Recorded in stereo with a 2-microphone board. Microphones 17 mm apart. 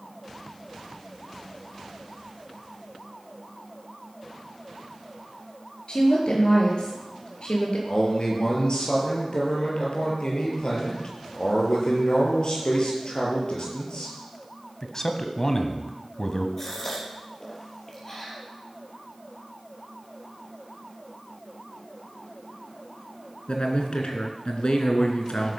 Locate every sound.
5.9 s a woman speaking: 65° left (ahead or behind), 6.5 m
7.9 s a man speaking: 60° left (ahead or behind), 6.5 m
14.8 s a man speaking: 30° left (ahead or behind), 2.0 m
16.6 s a gasp: 20° left (ahead or behind), 5.5 m
23.5 s a man speaking: 75° left (ahead or behind), 3 m